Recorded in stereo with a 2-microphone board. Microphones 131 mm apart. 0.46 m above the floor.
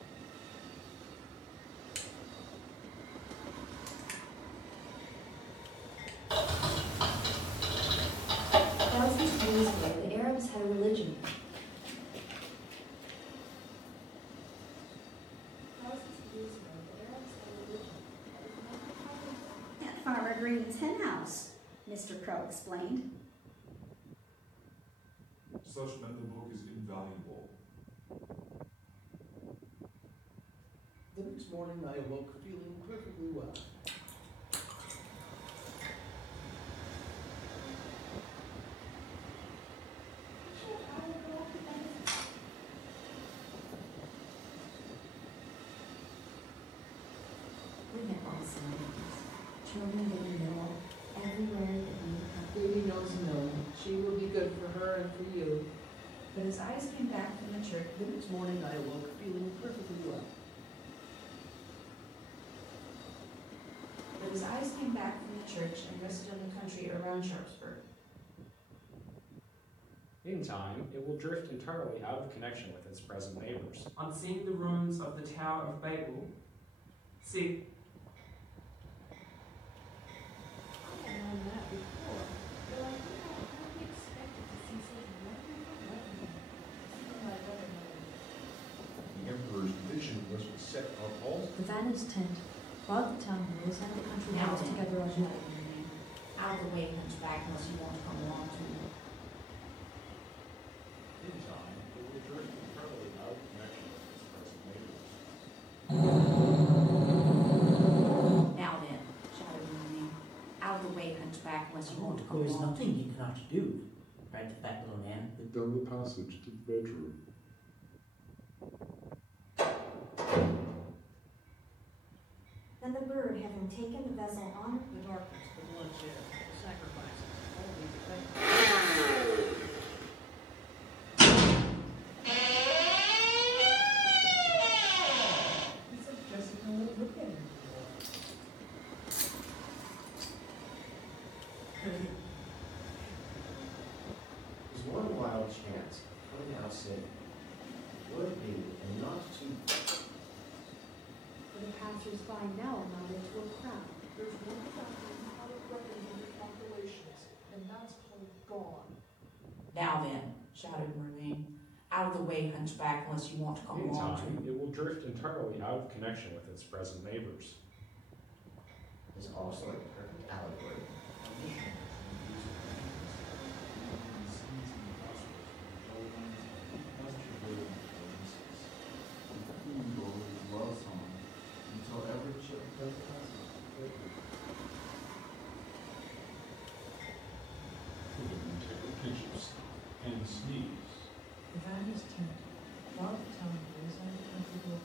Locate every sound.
1.9 s a crack: centre (ahead or behind), 1.0 m
6.3 s a bird: 40° right (ahead or behind), 1.4 m
8.9 s a woman speaking: 45° left (ahead or behind), 1.8 m
11.2 s running footsteps: 65° right (ahead or behind), 1.4 m; by 13.2 s 25° right (ahead or behind), 0.5 m
15.8 s a woman speaking: 45° right (ahead or behind), 1.3 m
19.8 s a woman speaking: 25° right (ahead or behind), 0.7 m
25.6 s a man speaking: 40° right (ahead or behind), 1.6 m
31.1 s a man speaking: 50° right (ahead or behind), 1.3 m
33.5 s chewing: 65° left (ahead or behind), 0.7 m
40.4 s a woman speaking: 40° left (ahead or behind), 1.0 m
42.0 s a camera shutter: 25° right (ahead or behind), 0.8 m
47.9 s a woman speaking: 25° right (ahead or behind), 1.1 m
52.5 s a woman speaking: 35° right (ahead or behind), 0.9 m
56.4 s a woman speaking: 45° left (ahead or behind), 0.9 m
58.0 s a man speaking: 5° left (ahead or behind), 0.7 m
64.2 s a woman speaking: 50° right (ahead or behind), 1.9 m
70.2 s a man speaking: 20° left (ahead or behind), 0.7 m
74.0 s a woman speaking: 35° right (ahead or behind), 2 m
80.8 s a woman speaking: 10° left (ahead or behind), 0.9 m
86.9 s a woman speaking: 35° left (ahead or behind), 1.6 m
89.1 s a man speaking: 10° left (ahead or behind), 1.5 m
91.6 s a woman speaking: 20° left (ahead or behind), 0.7 m
94.3 s a woman speaking: 45° left (ahead or behind), 2 m
101.2 s a man speaking: 5° left (ahead or behind), 0.8 m
105.9 s breathing: 45° left (ahead or behind), 0.6 m
108.5 s a woman speaking: centre (ahead or behind), 0.7 m
111.9 s a man speaking: 35° left (ahead or behind), 0.8 m
115.5 s a man speaking: 25° left (ahead or behind), 0.9 m
119.6 s a door slam: 80° left, 2 m
122.8 s a woman speaking: 15° left (ahead or behind), 1.2 m
124.9 s a man speaking: 15° left (ahead or behind), 0.7 m
128.3 s a blender: 15° right (ahead or behind), 0.7 m
131.2 s a door slam: 75° left (ahead or behind), 2.5 m
135.9 s a woman speaking: 30° right (ahead or behind), 1.3 m
138.0 s keys jangling: 10° right (ahead or behind), 0.6 m
141.8 s laughter: 5° left (ahead or behind), 1.4 m
144.7 s a man speaking: 45° left (ahead or behind), 1.7 m
149.7 s a door slam: 55° left (ahead or behind), 2 m
151.5 s a woman speaking: 10° right (ahead or behind), 0.7 m
154.2 s a woman speaking: 30° left (ahead or behind), 1.3 m
159.7 s a woman speaking: 45° left (ahead or behind), 1.4 m
163.7 s a man speaking: 30° right (ahead or behind), 0.8 m
169.1 s a man speaking: 60° left (ahead or behind), 2 m
171.2 s a man speaking: 55° left (ahead or behind), 1.5 m
176.7 s a man speaking: 65° left (ahead or behind), 2.5 m
182.8 s a man speaking: 55° right (ahead or behind), 1.7 m
188.2 s a man speaking: 10° right (ahead or behind), 1.2 m
191.5 s a woman speaking: 60° left (ahead or behind), 1.8 m